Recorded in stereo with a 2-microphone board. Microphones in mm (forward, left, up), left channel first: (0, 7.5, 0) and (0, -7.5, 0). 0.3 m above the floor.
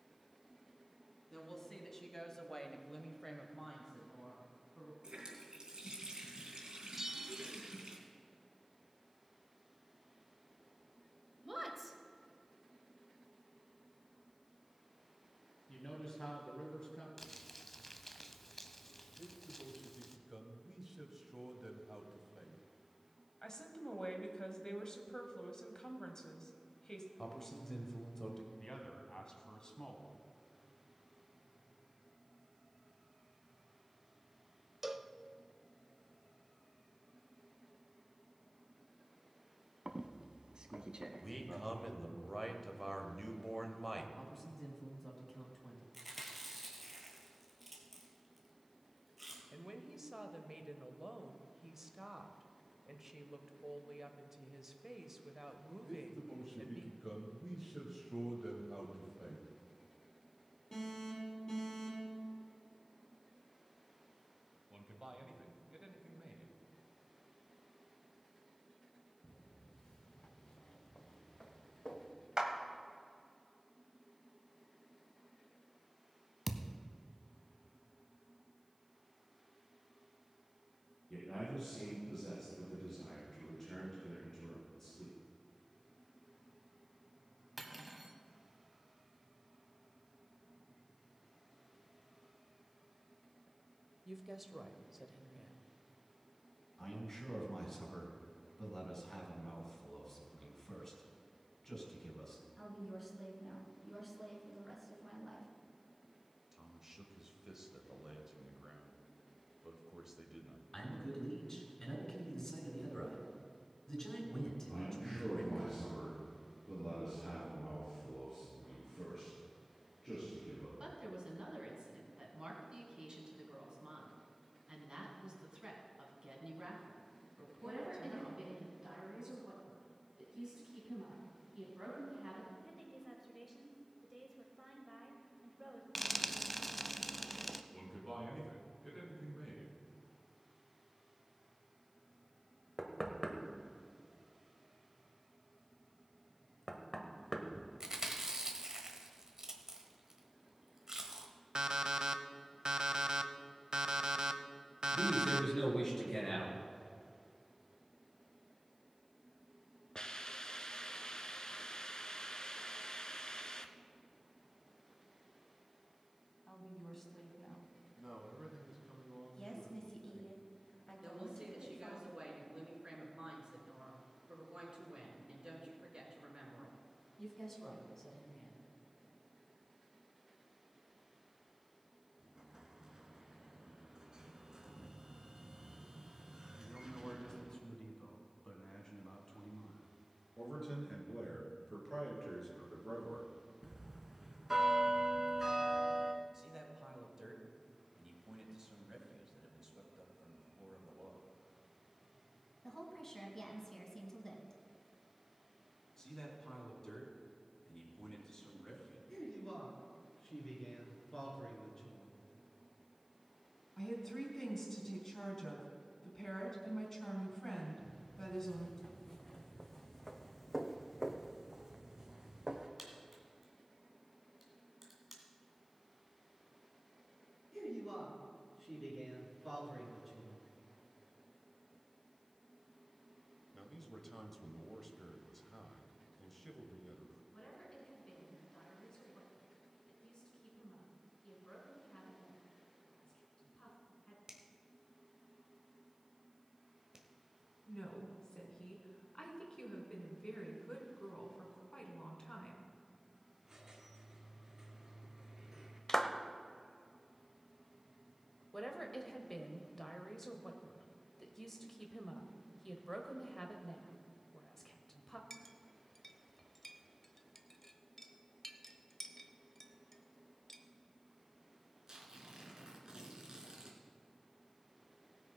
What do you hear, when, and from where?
1.3 s a woman speaking: 25° left (ahead or behind), 2.5 m; by 4.9 s centre (ahead or behind), 2.5 m
5.0 s a running tap: 55° right (ahead or behind), 3.5 m
7.0 s a bell: 15° right (ahead or behind), 0.7 m
11.4 s a woman speaking: 5° right (ahead or behind), 1.2 m
15.7 s a man speaking: 40° left (ahead or behind), 2 m
17.2 s crumpling: 15° left (ahead or behind), 0.8 m
19.2 s a man speaking: 15° right (ahead or behind), 1.3 m
23.4 s a woman speaking: 45° left (ahead or behind), 1.4 m
27.2 s a man speaking: 25° left (ahead or behind), 1.4 m
28.6 s a man speaking: 60° left (ahead or behind), 1.8 m
34.8 s a cowbell: 15° right (ahead or behind), 0.5 m
39.9 s a squeak: 70° right (ahead or behind), 0.7 m
41.2 s a man speaking: 5° left (ahead or behind), 1.2 m
44.2 s a man speaking: centre (ahead or behind), 2 m
45.9 s chewing: centre (ahead or behind), 2 m
49.5 s a woman speaking: 20° right (ahead or behind), 0.9 m
55.9 s a man speaking: 5° right (ahead or behind), 1.3 m
60.7 s an alarm: 35° left (ahead or behind), 4.5 m
64.7 s a man speaking: 45° right (ahead or behind), 1.3 m
69.2 s footsteps: 70° left (ahead or behind), 1.1 m
72.4 s a clap: 45° right (ahead or behind), 1.3 m
76.5 s a thud: centre (ahead or behind), 0.7 m
81.1 s a man speaking: 25° left (ahead or behind), 4.5 m
87.6 s cutlery clinking: 5° right (ahead or behind), 1.2 m
94.0 s a woman speaking: 15° right (ahead or behind), 0.9 m
96.8 s a man speaking: 25° left (ahead or behind), 3 m
102.6 s a woman speaking: centre (ahead or behind), 3.5 m
106.5 s a man speaking: 20° right (ahead or behind), 1.2 m
110.7 s a man speaking: 35° left (ahead or behind), 3.5 m
114.7 s a man speaking: 20° left (ahead or behind), 4.5 m
120.8 s a woman speaking: 65° right (ahead or behind), 3 m
127.6 s a woman speaking: 45° right (ahead or behind), 2.5 m
132.6 s a woman speaking: 5° right (ahead or behind), 1.2 m
135.9 s frying: 5° left (ahead or behind), 0.6 m
137.7 s a man speaking: 10° left (ahead or behind), 3 m
142.8 s knocking: 15° left (ahead or behind), 1.2 m
147.8 s chewing: 35° right (ahead or behind), 1.3 m
151.6 s an alarm clock: 55° right (ahead or behind), 0.6 m
154.9 s a man speaking: 25° left (ahead or behind), 4 m
159.9 s a hiss: 55° left (ahead or behind), 0.7 m
166.5 s a woman speaking: 15° left (ahead or behind), 1.6 m
167.9 s a man speaking: 25° right (ahead or behind), 1.8 m
169.3 s a woman speaking: 45° left (ahead or behind), 2 m
171.0 s a woman speaking: 70° right (ahead or behind), 3.5 m
177.2 s a woman speaking: 20° left (ahead or behind), 3 m
182.2 s an explosion: 50° right (ahead or behind), 1.5 m
186.6 s a man speaking: 45° left (ahead or behind), 2.5 m
190.4 s a man speaking: 10° left (ahead or behind), 4 m
193.6 s a bell: 20° right (ahead or behind), 1.3 m
196.3 s a man speaking: 30° right (ahead or behind), 2 m
202.6 s a woman speaking: 25° left (ahead or behind), 2 m
206.0 s a man speaking: 30° left (ahead or behind), 2.5 m
209.1 s a man speaking: 30° left (ahead or behind), 3.5 m
213.8 s a woman speaking: 20° left (ahead or behind), 3 m
217.8 s footsteps: 50° left (ahead or behind), 2 m; by 222.7 s 45° right (ahead or behind), 1.4 m
222.8 s a crack: 15° right (ahead or behind), 2.5 m
227.5 s a man speaking: centre (ahead or behind), 4.5 m
233.5 s a man speaking: 10° left (ahead or behind), 1.3 m
237.3 s a woman speaking: 65° left (ahead or behind), 3 m
244.3 s a finger snap: 30° right (ahead or behind), 1.3 m
247.7 s a woman speaking: 60° left (ahead or behind), 3 m
253.4 s a squeak: 40° right (ahead or behind), 2 m
255.9 s a clap: 30° left (ahead or behind), 0.7 m
258.5 s a woman speaking: 20° left (ahead or behind), 1.1 m
265.3 s a clink: 20° left (ahead or behind), 0.8 m
271.9 s tearing paper: 50° right (ahead or behind), 2.5 m